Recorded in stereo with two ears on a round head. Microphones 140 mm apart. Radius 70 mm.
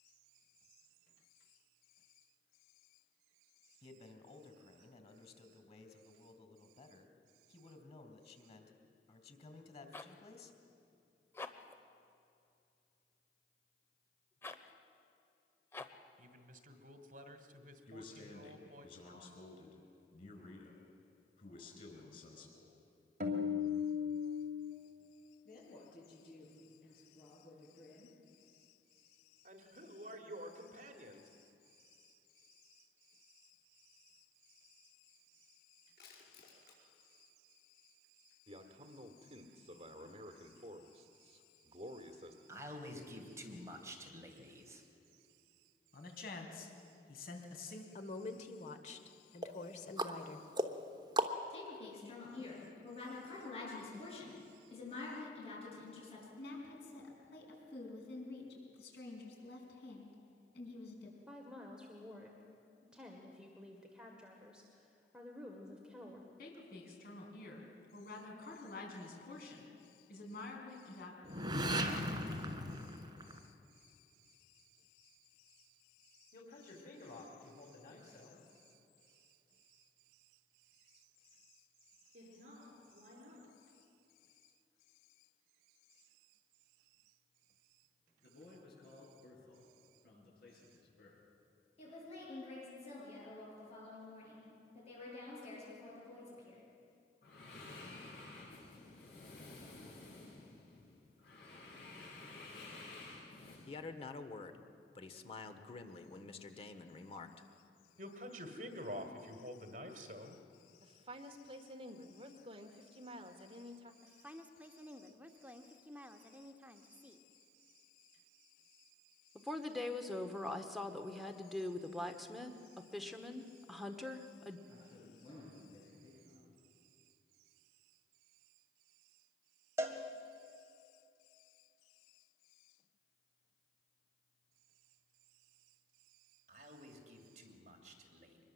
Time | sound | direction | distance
3.8 | a man speaking | 40° left (ahead or behind) | 3 m
9.9 | a zipper | 15° left (ahead or behind) | 0.9 m
16.2 | a man speaking | 55° right (ahead or behind) | 1.9 m
17.9 | a man speaking | 55° left (ahead or behind) | 4.5 m
23.2 | a guitar | 50° right (ahead or behind) | 2.5 m
25.4 | a woman speaking | 60° left (ahead or behind) | 8.5 m
29.4 | a man speaking | 50° right (ahead or behind) | 2 m
36.0 | crushing | 65° left (ahead or behind) | 5 m
38.5 | a man speaking | 35° right (ahead or behind) | 1.5 m
42.5 | a man speaking | 20° right (ahead or behind) | 2.5 m
45.9 | a man speaking | 65° left (ahead or behind) | 3.5 m
48.0 | a woman speaking | 50° left (ahead or behind) | 1.6 m
49.4 | ticking | 25° right (ahead or behind) | 1.1 m
51.5 | a woman speaking | 40° left (ahead or behind) | 7.5 m
56.4 | a woman speaking | 75° left (ahead or behind) | 4.5 m
61.3 | a woman speaking | 5° right (ahead or behind) | 1.9 m
66.4 | a woman speaking | 65° left (ahead or behind) | 4 m
71.2 | a whoosh | 30° right (ahead or behind) | 1.5 m
76.3 | a man speaking | 50° left (ahead or behind) | 3 m
82.1 | a woman speaking | 50° right (ahead or behind) | 7 m
88.2 | a man speaking | 70° left (ahead or behind) | 8.5 m
91.8 | a woman speaking | 40° left (ahead or behind) | 9.5 m
97.2 | breathing | 70° left (ahead or behind) | 10 m
103.7 | a man speaking | 35° left (ahead or behind) | 1.4 m
108.0 | a man speaking | 50° right (ahead or behind) | 2 m
110.8 | a woman speaking | 35° right (ahead or behind) | 1.7 m
114.0 | a woman speaking | 10° right (ahead or behind) | 1.1 m
119.3 | a woman speaking | centre (ahead or behind) | 1.3 m
124.7 | a man speaking | 40° left (ahead or behind) | 8.5 m
129.8 | a cowbell | 15° right (ahead or behind) | 1.9 m
136.5 | a man speaking | 45° right (ahead or behind) | 3 m